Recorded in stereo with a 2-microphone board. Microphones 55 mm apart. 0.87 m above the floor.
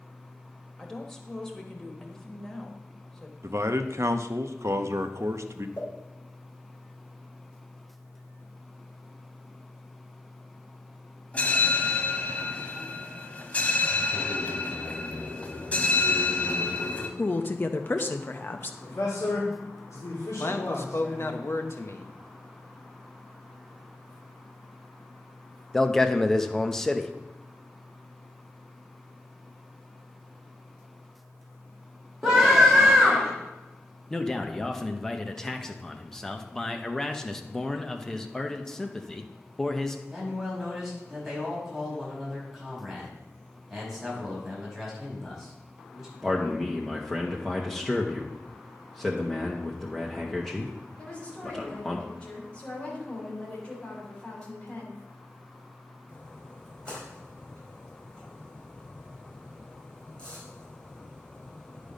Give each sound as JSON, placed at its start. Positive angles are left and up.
{"t": 0.8, "sound": "a woman speaking", "side_deg": 10, "distance_m": 1.5}
{"t": 3.4, "sound": "a man speaking", "side_deg": -65, "distance_m": 0.7}
{"t": 5.8, "sound": "a pop", "side_deg": 45, "distance_m": 3.0}
{"t": 11.3, "sound": "a bell", "side_deg": 25, "distance_m": 1.2}
{"t": 17.2, "sound": "a woman speaking", "side_deg": 40, "distance_m": 0.6}
{"t": 18.8, "sound": "a man speaking", "side_deg": 70, "distance_m": 2.5}
{"t": 20.4, "sound": "a man speaking", "side_deg": 50, "distance_m": 1.0}
{"t": 25.7, "sound": "a man speaking", "side_deg": 5, "distance_m": 0.7}
{"t": 32.2, "sound": "a scream", "side_deg": -5, "distance_m": 1.9}
{"t": 34.1, "sound": "a man speaking", "side_deg": 10, "distance_m": 0.8}
{"t": 40.1, "sound": "a man speaking", "side_deg": -5, "distance_m": 5.0}
{"t": 46.2, "sound": "a man speaking", "side_deg": 0, "distance_m": 0.9}
{"t": 51.0, "sound": "a woman speaking", "side_deg": 20, "distance_m": 4.0}
{"t": 56.1, "sound": "a splash", "side_deg": 20, "distance_m": 4.5}